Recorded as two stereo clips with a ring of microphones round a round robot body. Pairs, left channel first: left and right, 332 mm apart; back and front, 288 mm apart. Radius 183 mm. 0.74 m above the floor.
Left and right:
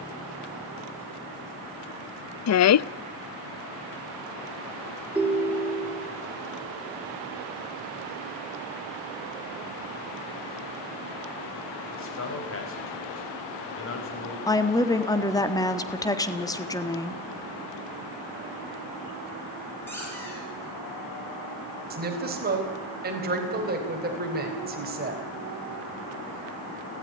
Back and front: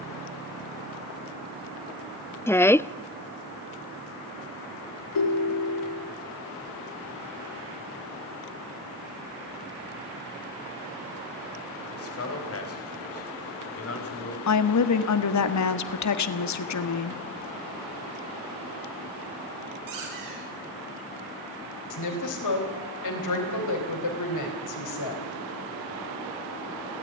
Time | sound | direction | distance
2.5 | a woman speaking | 100° left | 0.5 m
5.2 | a ringtone | 175° right | 1.5 m
11.9 | a man speaking | 140° left | 5 m
14.5 | a woman speaking | 170° left | 1.6 m
19.9 | a squeak | 5° left | 8 m
21.9 | a woman speaking | 155° right | 4 m